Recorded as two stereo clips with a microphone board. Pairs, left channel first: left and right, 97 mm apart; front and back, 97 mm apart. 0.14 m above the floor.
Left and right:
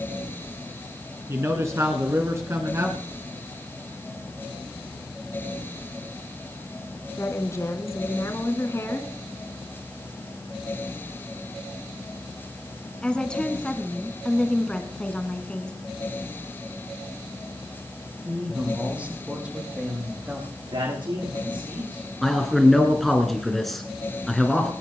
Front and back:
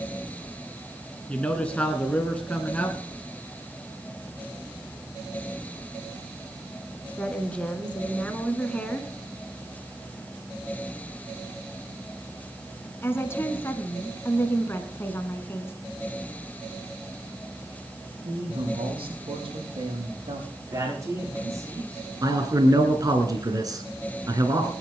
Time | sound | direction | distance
1.3 | a man speaking | 65° right | 1.6 m
7.2 | a woman speaking | 65° left | 1.6 m
13.0 | a woman speaking | 20° left | 1.4 m
18.2 | a man speaking | 165° right | 5.5 m
20.7 | a man speaking | 125° right | 8.5 m
22.2 | a man speaking | 175° left | 1.7 m